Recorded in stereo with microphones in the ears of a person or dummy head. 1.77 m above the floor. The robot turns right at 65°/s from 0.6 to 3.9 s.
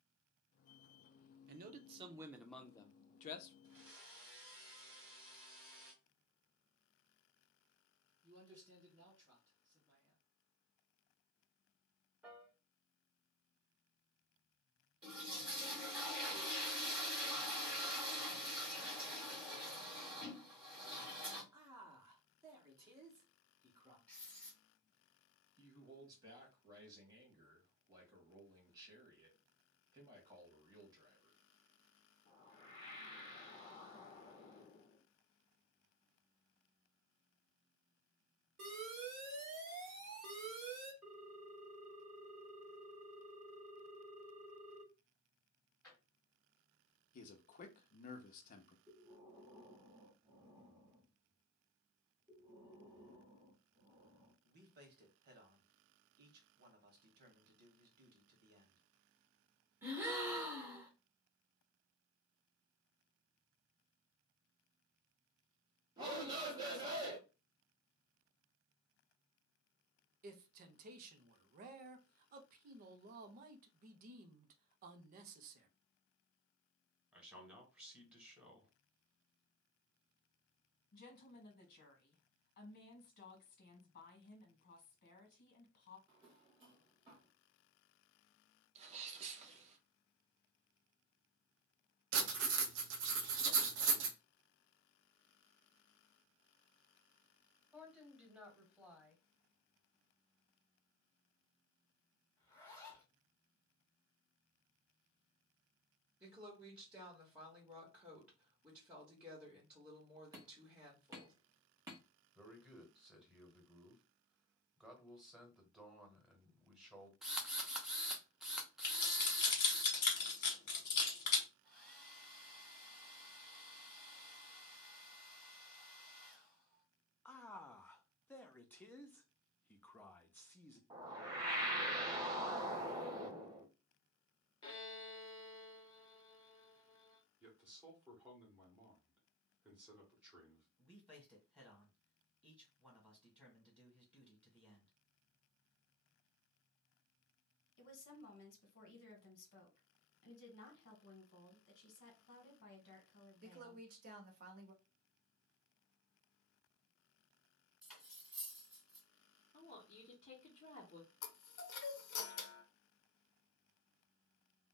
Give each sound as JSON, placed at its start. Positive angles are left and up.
{"t": 1.5, "sound": "a man speaking", "azimuth_deg": -60, "distance_m": 0.5}
{"t": 3.6, "sound": "a blender", "side_deg": -15, "distance_m": 1.3}
{"t": 8.2, "sound": "a man speaking", "side_deg": -10, "distance_m": 1.2}
{"t": 12.2, "sound": "a piano", "side_deg": -10, "distance_m": 0.7}
{"t": 15.0, "sound": "a toilet flushing", "side_deg": 0, "distance_m": 1.5}
{"t": 21.5, "sound": "a man speaking", "side_deg": -15, "distance_m": 0.8}
{"t": 24.1, "sound": "writing", "side_deg": 10, "distance_m": 1.4}
{"t": 25.6, "sound": "a man speaking", "side_deg": -15, "distance_m": 1.2}
{"t": 32.2, "sound": "a whoosh", "side_deg": 45, "distance_m": 1.8}
{"t": 38.6, "sound": "an alarm", "side_deg": -35, "distance_m": 0.8}
{"t": 41.0, "sound": "a ringtone", "side_deg": 5, "distance_m": 1.4}
{"t": 45.8, "sound": "a drawer", "side_deg": 20, "distance_m": 1.5}
{"t": 47.1, "sound": "a man speaking", "side_deg": 55, "distance_m": 0.7}
{"t": 48.9, "sound": "breathing", "side_deg": -25, "distance_m": 0.9}
{"t": 54.4, "sound": "a man speaking", "side_deg": -50, "distance_m": 1.0}
{"t": 59.8, "sound": "a gasp", "side_deg": -15, "distance_m": 0.9}
{"t": 66.0, "sound": "a shout", "side_deg": -20, "distance_m": 0.7}
{"t": 70.2, "sound": "a man speaking", "side_deg": -40, "distance_m": 0.5}
{"t": 77.1, "sound": "a man speaking", "side_deg": 0, "distance_m": 1.4}
{"t": 80.9, "sound": "a woman speaking", "side_deg": 60, "distance_m": 1.5}
{"t": 86.1, "sound": "a drawer", "side_deg": -15, "distance_m": 1.2}
{"t": 88.8, "sound": "a sneeze", "side_deg": -30, "distance_m": 0.8}
{"t": 92.1, "sound": "writing", "side_deg": -65, "distance_m": 0.9}
{"t": 97.7, "sound": "a woman speaking", "side_deg": -10, "distance_m": 1.0}
{"t": 102.4, "sound": "a zipper", "side_deg": 20, "distance_m": 1.3}
{"t": 106.2, "sound": "a woman speaking", "side_deg": 0, "distance_m": 1.1}
{"t": 110.3, "sound": "hammering", "side_deg": -20, "distance_m": 0.7}
{"t": 112.3, "sound": "a man speaking", "side_deg": -5, "distance_m": 1.0}
{"t": 117.2, "sound": "a drill", "side_deg": -5, "distance_m": 0.6}
{"t": 118.8, "sound": "keys jangling", "side_deg": 55, "distance_m": 1.4}
{"t": 121.6, "sound": "a hair dryer", "side_deg": 10, "distance_m": 1.5}
{"t": 127.2, "sound": "a man speaking", "side_deg": 5, "distance_m": 0.5}
{"t": 130.9, "sound": "a whoosh", "side_deg": -15, "distance_m": 0.6}
{"t": 134.6, "sound": "a violin", "side_deg": 25, "distance_m": 0.6}
{"t": 137.4, "sound": "a man speaking", "side_deg": -10, "distance_m": 0.9}
{"t": 140.8, "sound": "a man speaking", "side_deg": 5, "distance_m": 1.5}
{"t": 147.8, "sound": "a woman speaking", "side_deg": 65, "distance_m": 1.4}
{"t": 153.4, "sound": "a woman speaking", "side_deg": -50, "distance_m": 0.8}
{"t": 157.8, "sound": "cutlery clinking", "side_deg": 5, "distance_m": 1.7}
{"t": 159.5, "sound": "a woman speaking", "side_deg": 40, "distance_m": 1.1}
{"t": 161.2, "sound": "a chime", "side_deg": 85, "distance_m": 0.7}